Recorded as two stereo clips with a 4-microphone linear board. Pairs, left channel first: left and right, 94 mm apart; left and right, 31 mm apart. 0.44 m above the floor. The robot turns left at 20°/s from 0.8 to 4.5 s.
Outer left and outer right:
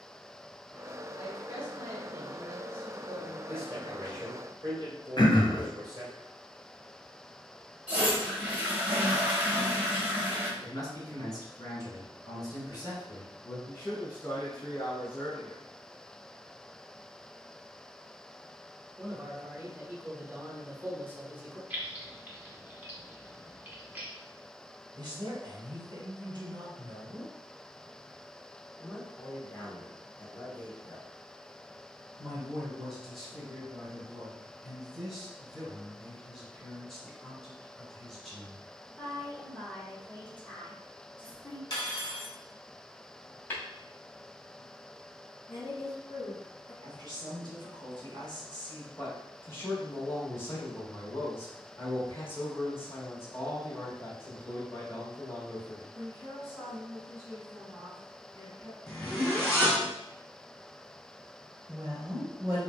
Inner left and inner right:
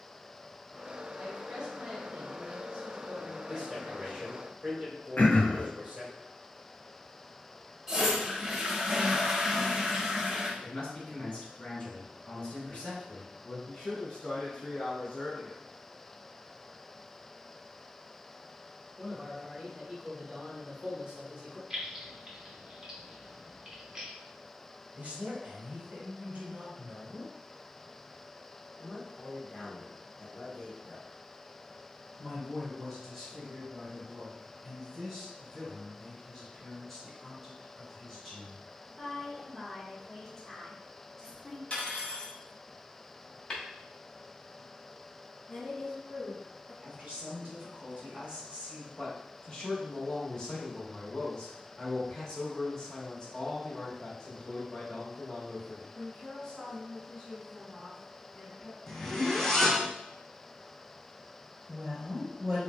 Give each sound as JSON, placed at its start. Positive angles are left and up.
{"t": 1.1, "sound": "a woman speaking", "azimuth_deg": -20, "distance_m": 1.5}
{"t": 3.5, "sound": "a man speaking", "side_deg": -25, "distance_m": 1.5}
{"t": 5.2, "sound": "throat clearing", "side_deg": 50, "distance_m": 0.6}
{"t": 7.9, "sound": "a toilet flushing", "side_deg": -15, "distance_m": 0.9}
{"t": 10.6, "sound": "a man speaking", "side_deg": 40, "distance_m": 1.7}
{"t": 13.7, "sound": "a man speaking", "side_deg": 25, "distance_m": 1.5}
{"t": 19.0, "sound": "a man speaking", "side_deg": -20, "distance_m": 0.9}
{"t": 21.7, "sound": "keys jangling", "side_deg": -15, "distance_m": 0.7}
{"t": 24.9, "sound": "a man speaking", "side_deg": -50, "distance_m": 1.3}
{"t": 28.8, "sound": "a man speaking", "side_deg": 15, "distance_m": 0.9}
{"t": 32.2, "sound": "a man speaking", "side_deg": 5, "distance_m": 2.0}
{"t": 39.0, "sound": "a woman speaking", "side_deg": 15, "distance_m": 1.2}
{"t": 41.7, "sound": "cutlery clinking", "side_deg": 40, "distance_m": 0.9}
{"t": 43.5, "sound": "tapping", "side_deg": 20, "distance_m": 1.2}
{"t": 45.5, "sound": "a woman speaking", "side_deg": 40, "distance_m": 1.8}
{"t": 46.8, "sound": "a woman speaking", "side_deg": -45, "distance_m": 1.6}
{"t": 49.0, "sound": "a man speaking", "side_deg": 25, "distance_m": 1.2}
{"t": 55.9, "sound": "a woman speaking", "side_deg": 25, "distance_m": 1.2}
{"t": 58.9, "sound": "a zipper", "side_deg": 10, "distance_m": 1.3}
{"t": 61.7, "sound": "a woman speaking", "side_deg": -10, "distance_m": 1.7}